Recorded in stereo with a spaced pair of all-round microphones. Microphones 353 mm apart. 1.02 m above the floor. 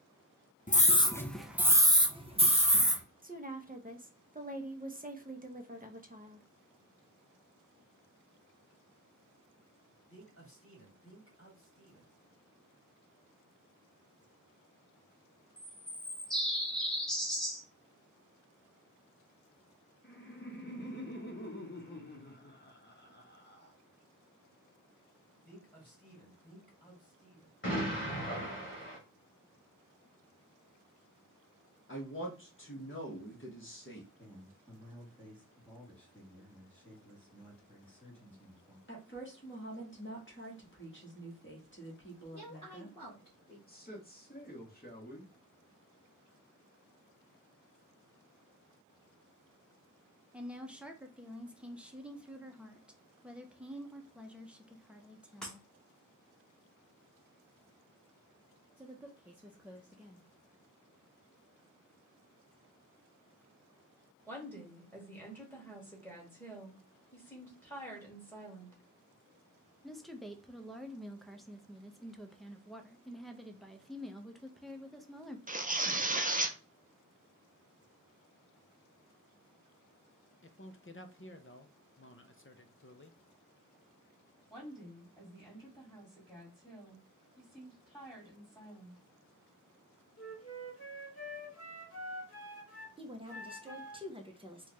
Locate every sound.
0.7 s a scream: 25° left (ahead or behind), 0.5 m; by 3.0 s 20° right (ahead or behind), 1.3 m
3.2 s a woman speaking: 25° right (ahead or behind), 0.7 m
10.1 s a man speaking: 35° left (ahead or behind), 2.5 m
15.6 s a bird: centre (ahead or behind), 1.0 m
20.0 s laughter: 30° left (ahead or behind), 0.7 m
25.4 s a man speaking: 5° left (ahead or behind), 1.8 m
27.6 s an explosion: 35° left (ahead or behind), 1.8 m
31.9 s a man speaking: 35° left (ahead or behind), 0.9 m
34.2 s a man speaking: 5° left (ahead or behind), 2 m
38.9 s a woman speaking: 35° left (ahead or behind), 1.5 m
42.3 s a woman speaking: 15° left (ahead or behind), 1.7 m
43.7 s a man speaking: 25° left (ahead or behind), 1.2 m
50.3 s a woman speaking: 5° right (ahead or behind), 0.6 m
55.4 s breaking glass: centre (ahead or behind), 1.2 m
58.8 s a woman speaking: 5° right (ahead or behind), 0.6 m
64.3 s a woman speaking: 5° left (ahead or behind), 1.8 m
69.8 s a woman speaking: centre (ahead or behind), 0.6 m
75.5 s tearing paper: 25° right (ahead or behind), 0.5 m
80.4 s a man speaking: 35° left (ahead or behind), 0.5 m
84.5 s a woman speaking: 5° left (ahead or behind), 1.8 m
90.2 s a flute: 40° left (ahead or behind), 1.2 m
93.0 s a woman speaking: 15° right (ahead or behind), 0.6 m